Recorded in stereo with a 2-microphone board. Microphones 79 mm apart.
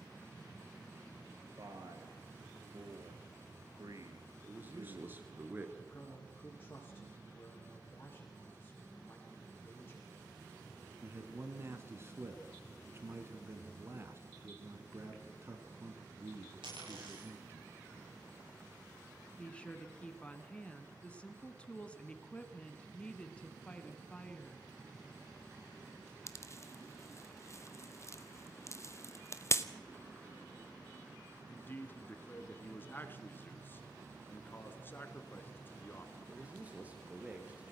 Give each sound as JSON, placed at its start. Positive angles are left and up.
{"t": 1.6, "sound": "a man speaking", "side_deg": -50, "distance_m": 2.5}
{"t": 4.4, "sound": "a man speaking", "side_deg": -25, "distance_m": 2.5}
{"t": 5.8, "sound": "a man speaking", "side_deg": 25, "distance_m": 7.5}
{"t": 11.0, "sound": "a man speaking", "side_deg": -30, "distance_m": 1.9}
{"t": 16.6, "sound": "a dropped coin", "side_deg": -85, "distance_m": 9.0}
{"t": 19.4, "sound": "a woman speaking", "side_deg": 15, "distance_m": 1.5}
{"t": 26.3, "sound": "a pop", "side_deg": 35, "distance_m": 0.8}
{"t": 31.5, "sound": "a man speaking", "side_deg": 25, "distance_m": 1.7}
{"t": 36.3, "sound": "a man speaking", "side_deg": -20, "distance_m": 3.0}